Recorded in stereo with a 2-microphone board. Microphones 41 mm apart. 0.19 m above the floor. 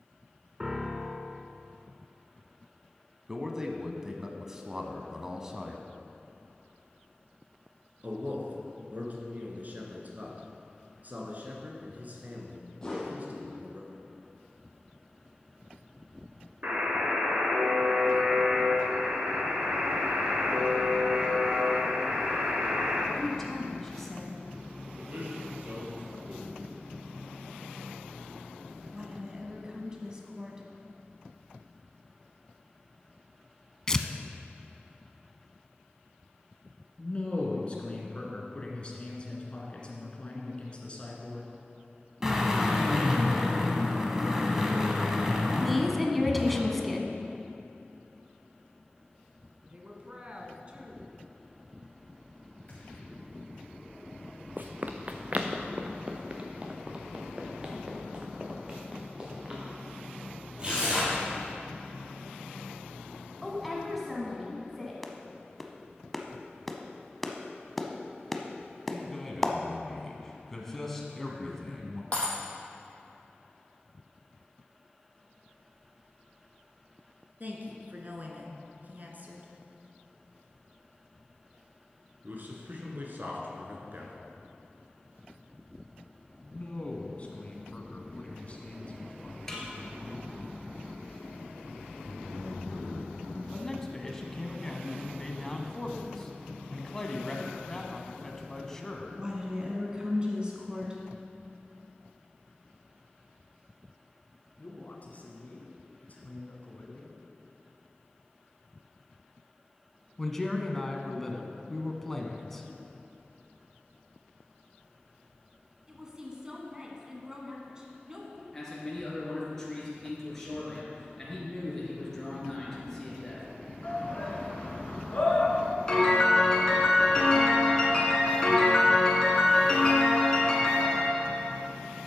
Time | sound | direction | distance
0.6 | a piano | 15° right (ahead or behind) | 0.8 m
3.3 | a man speaking | 15° right (ahead or behind) | 1.0 m
8.0 | a man speaking | 45° right (ahead or behind) | 2 m
12.8 | a whoosh | 20° left (ahead or behind) | 3.5 m
16.6 | a buzzer | 45° right (ahead or behind) | 1.6 m
23.1 | a woman speaking | 10° left (ahead or behind) | 1.0 m
24.9 | a man speaking | 45° right (ahead or behind) | 4 m
28.9 | a woman speaking | 20° right (ahead or behind) | 1.2 m
33.9 | tearing paper | 20° left (ahead or behind) | 0.6 m
37.0 | a man speaking | 25° left (ahead or behind) | 2 m
42.2 | a drill | 10° right (ahead or behind) | 1.5 m
45.6 | a woman speaking | centre (ahead or behind) | 1.3 m
49.6 | a woman speaking | 30° right (ahead or behind) | 1.6 m
52.7 | a gunshot | 30° left (ahead or behind) | 3.5 m
54.6 | running footsteps | 50° right (ahead or behind) | 0.8 m
60.6 | tearing paper | 25° right (ahead or behind) | 4 m
63.4 | a woman speaking | centre (ahead or behind) | 1.3 m
65.0 | a clap | 5° left (ahead or behind) | 0.8 m
68.9 | a man speaking | 5° left (ahead or behind) | 1.8 m
72.1 | breaking glass | 30° left (ahead or behind) | 3 m
77.4 | a woman speaking | 45° right (ahead or behind) | 1.9 m
82.2 | a man speaking | 50° right (ahead or behind) | 2 m
86.4 | a man speaking | 35° left (ahead or behind) | 1.6 m
89.5 | a snare drum | 15° left (ahead or behind) | 2.5 m
92.0 | a man speaking | centre (ahead or behind) | 3 m
93.5 | a man speaking | 15° left (ahead or behind) | 1.0 m
99.2 | a woman speaking | 20° right (ahead or behind) | 1.3 m
104.6 | a man speaking | 40° left (ahead or behind) | 1.8 m
110.2 | a man speaking | 10° left (ahead or behind) | 1.3 m
115.9 | a woman speaking | 15° right (ahead or behind) | 1.7 m
118.5 | a man speaking | 10° left (ahead or behind) | 3.5 m
123.8 | a shout | 40° left (ahead or behind) | 2.5 m
125.9 | a piano | 20° left (ahead or behind) | 2.5 m